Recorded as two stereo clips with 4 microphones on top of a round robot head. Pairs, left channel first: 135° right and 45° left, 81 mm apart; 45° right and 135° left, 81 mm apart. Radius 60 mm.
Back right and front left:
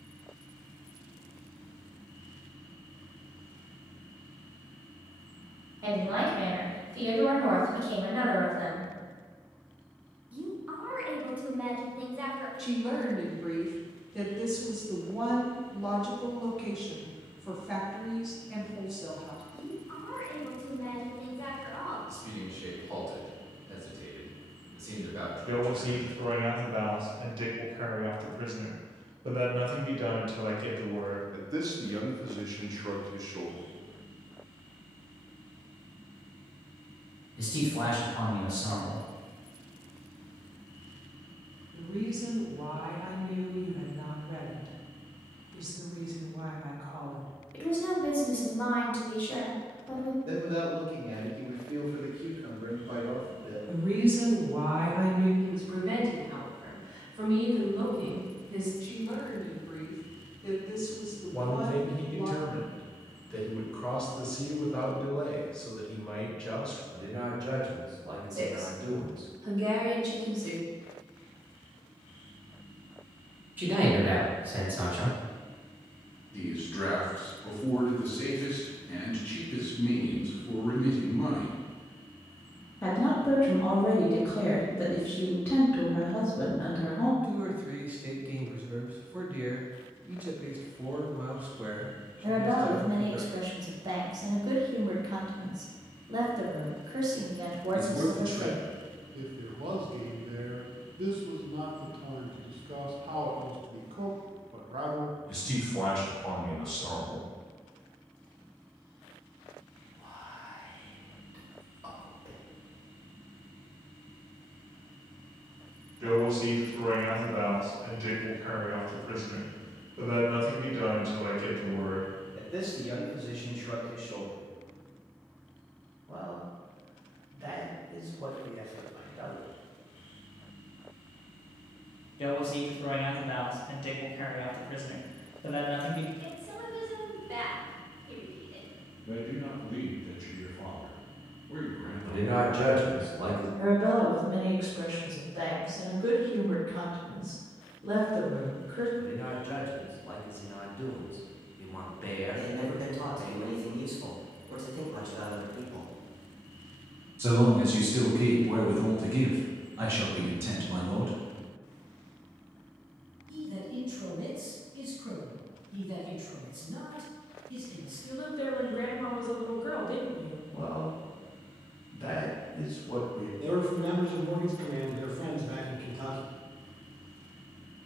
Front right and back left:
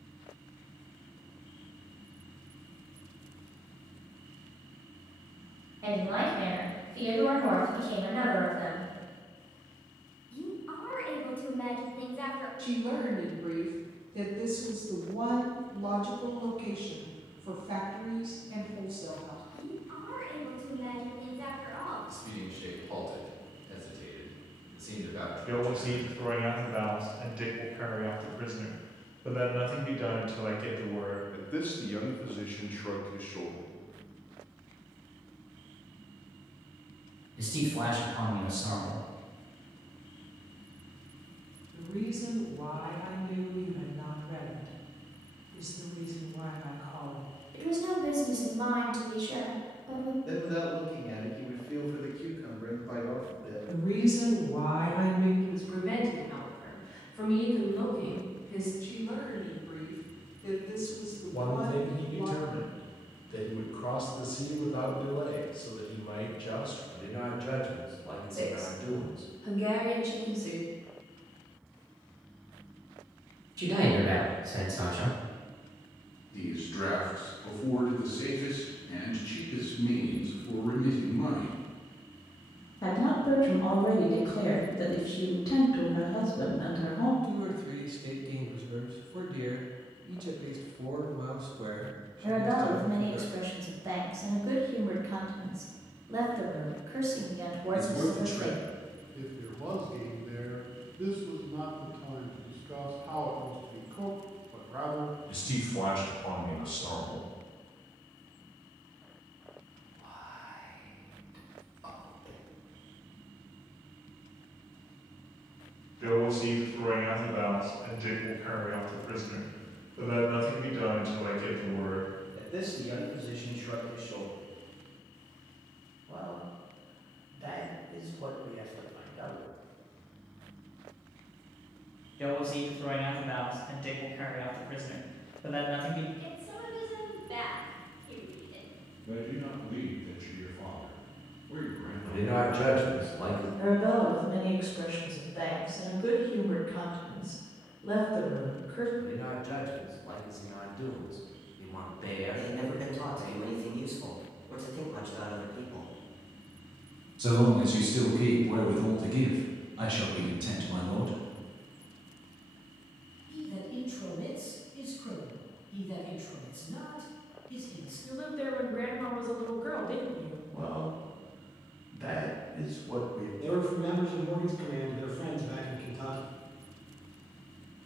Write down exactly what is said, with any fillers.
And in like manner, Theodore North became another of them. You are able to imagine things after... She learned, in brief, that this was the one logical location for factories and wholesale houses. You are able to imagine things after all. The speeding shape halted, hesitated. It seemed about to... Bill was heaped throwing out the balance, and Dick will carry off the prisoner. But let nothing be done until I give the word. At this, the young physician shrugged his shoulders. His teeth flashed upon me in a snarl. The reason why I knew you had not read it is the reason why I called. It was no business of mine, to be sure, but... Then without looking at it, you would feel for the cucumber and bite off a bit. The reason why I knew he was prevented, however, from even looking is she learned, in brief, that this was the one, one thing he determined. That he would cross the sea without delay, so that he might judge in our judgments, like in our doings. Hungarian chicken soup. She died in about, said Sasha. These drafts afford the safest and cheapest means for remitting money. Had not Bertram already declared that if she would tend to her husband and her home? Two or three state game reserves for deer, each at least four miles square. Arabella, with many expressions of thanks and a good-humored countenance, left the room, cursing again towards Mister Slade. If there was game there, this was not the time to discuss how it was to be cooked, but rather... His teeth flashed upon me in a snarl. Bill will see throwing out the balance, and Dick will carry off the prisoner. But let nothing be done until I give the word. At this, the young physician shrugged his shoulder. Well, that is what we have to find out. Bill will see throwing out the balance, and Dick will carry off the prisoner. But let nothing be... Get some of his own back, he repeated. But I do not believe that you're your father. We're your grandfather. In our judgments, like... Arabella, with many expressions of thanks and a good-humored countenance, left the room, curtly. In our judgments, like as in our doings, we want bear. They have never been taught to do anything useful, or to think much about other people. So long as you still keep wherewithal to give, I shall be content, my lord. He that intromits is criminal. He that intromits not is innocent. You lived there when Grandma was a little girl, didn't you? Well, that is what we... They were from members of Morgan's command, their friends back in Kentucky.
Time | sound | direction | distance
5.8 | a woman speaking | 90° left | 1.5 m
10.3 | a woman speaking | straight ahead | 0.6 m
12.6 | a woman speaking | 130° left | 1.1 m
19.5 | a woman speaking | 170° left | 1.1 m
22.1 | a man speaking | 90° left | 1.1 m
25.5 | a man speaking | 60° left | 0.6 m
31.3 | a man speaking | 20° left | 0.5 m
37.4 | a man speaking | straight behind | 1.2 m
41.7 | a woman speaking | 85° left | 0.9 m
47.5 | a woman speaking | 155° left | 0.9 m
50.2 | a man speaking | 45° left | 1.1 m
53.7 | a woman speaking | 15° right | 0.8 m
55.4 | a woman speaking | 40° left | 1.4 m
58.8 | a woman speaking | 100° right | 1.1 m
61.3 | a man speaking | 55° right | 0.7 m
66.9 | a man speaking | 40° left | 0.9 m
68.3 | a woman speaking | 80° left | 1.0 m
73.6 | a man speaking | 110° left | 1.0 m
76.3 | a man speaking | 75° right | 0.6 m
82.8 | a woman speaking | 80° right | 0.5 m
87.2 | a man speaking | 115° left | 0.6 m
92.2 | a woman speaking | 80° left | 0.6 m
97.7 | a man speaking | 50° left | 1.0 m
99.1 | a man speaking | 65° left | 0.5 m
105.3 | a man speaking | 55° right | 0.8 m
109.9 | whispering | 90° left | 1.5 m
116.0 | a man speaking | 90° left | 1.5 m
122.3 | a man speaking | 130° left | 0.8 m
126.1 | a man speaking | 100° left | 1.3 m
132.2 | a man speaking | 120° right | 0.6 m
136.2 | a woman speaking | 100° left | 1.3 m
139.1 | a man speaking | 175° right | 1.3 m
142.0 | a man speaking | 25° left | 1.0 m
143.6 | a woman speaking | 25° left | 0.8 m
149.0 | a man speaking | 80° right | 0.6 m
152.3 | a man speaking | 75° left | 1.3 m
157.2 | a man speaking | 105° left | 0.8 m
163.3 | a man speaking | 30° left | 1.5 m
168.0 | a woman speaking | 120° right | 0.6 m
170.5 | a man speaking | 140° right | 1.1 m
173.4 | a man speaking | 40° left | 1.2 m